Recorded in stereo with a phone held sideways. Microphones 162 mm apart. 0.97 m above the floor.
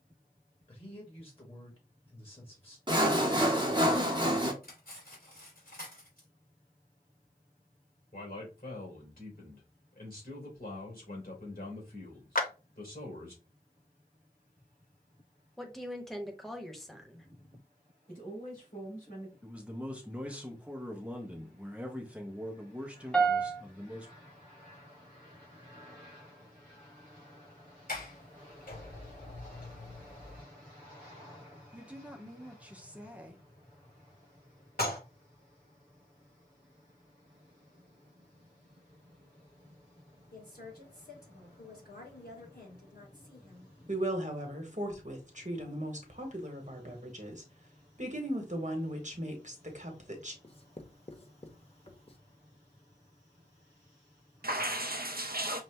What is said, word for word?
But he had used the word in the sense of twilight fell and deepened, and still the plows went up and down the fields. The sowers. What do you intend to call your son? It always forms when it... It was the most noisome quarter of London, where everything wore the worst interest of the most... You do not mean what you say. The insurgent sentinel who was guarding the other end did not see him. We will, however, forthwith treat on the most popular of our beverages, beginning with the one which makes the cup that she...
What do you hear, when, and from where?
0.7 s a man speaking: 35° left (ahead or behind), 1.3 m
2.9 s sawing: 30° right (ahead or behind), 0.7 m
4.6 s cutlery clinking: 65° left (ahead or behind), 2 m
8.1 s a man speaking: 65° left (ahead or behind), 3 m
12.3 s a clap: 60° left (ahead or behind), 0.7 m
15.6 s a woman speaking: centre (ahead or behind), 0.9 m
18.1 s a woman speaking: 60° left (ahead or behind), 3.5 m
19.4 s a man speaking: 10° right (ahead or behind), 0.7 m
23.1 s a piano: 5° left (ahead or behind), 0.6 m
27.9 s a sliding door: 60° left (ahead or behind), 3 m
31.7 s a woman speaking: 10° right (ahead or behind), 0.8 m
34.8 s dishes clattering: 85° left, 1.3 m
40.3 s a woman speaking: 80° left, 3 m
43.9 s a woman speaking: 50° right (ahead or behind), 1.1 m
50.4 s writing: 35° left (ahead or behind), 0.5 m
54.4 s dripping: 70° right (ahead or behind), 0.5 m